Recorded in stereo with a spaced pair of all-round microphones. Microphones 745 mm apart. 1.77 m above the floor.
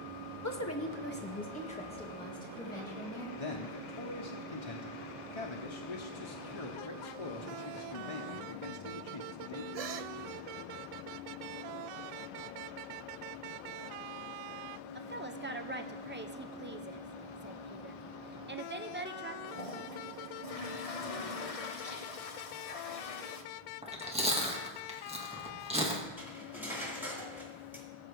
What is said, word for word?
Was there any person whose interest it was to prevent her marriage? Then, Antiochus intended, Cavendish wished to secure the great spoils which he was conveying against any chance of danger. A fellow's got a right to praise he pleases, said Peter. And if anybody tries...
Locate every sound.
0.4 s a woman speaking: 25° left (ahead or behind), 0.7 m; by 3.3 s 5° left (ahead or behind), 3 m
3.4 s a man speaking: 40° left (ahead or behind), 0.8 m
9.7 s a gasp: 60° right (ahead or behind), 0.6 m
14.9 s a woman speaking: 15° right (ahead or behind), 0.6 m
19.4 s a toilet flushing: 50° left (ahead or behind), 1.1 m
23.8 s chewing: 10° right (ahead or behind), 1.7 m
26.2 s cutlery clinking: 5° right (ahead or behind), 1.9 m